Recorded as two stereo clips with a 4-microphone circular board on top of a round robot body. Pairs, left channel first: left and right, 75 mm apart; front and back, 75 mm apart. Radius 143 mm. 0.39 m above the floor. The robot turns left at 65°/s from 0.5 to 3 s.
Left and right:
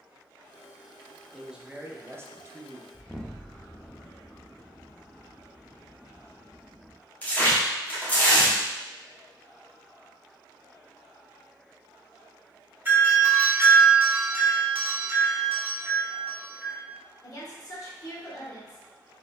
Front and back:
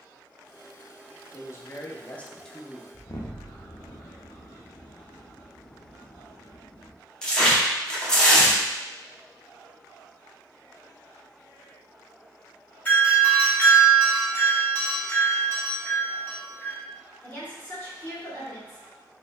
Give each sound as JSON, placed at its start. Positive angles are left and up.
{"t": 1.3, "sound": "a man speaking", "azimuth_deg": -5, "distance_m": 0.9}
{"t": 2.9, "sound": "an explosion", "azimuth_deg": 10, "distance_m": 0.7}
{"t": 7.2, "sound": "tearing paper", "azimuth_deg": 60, "distance_m": 1.3}
{"t": 12.8, "sound": "a doorbell", "azimuth_deg": -50, "distance_m": 1.4}
{"t": 17.2, "sound": "a woman speaking", "azimuth_deg": 60, "distance_m": 1.9}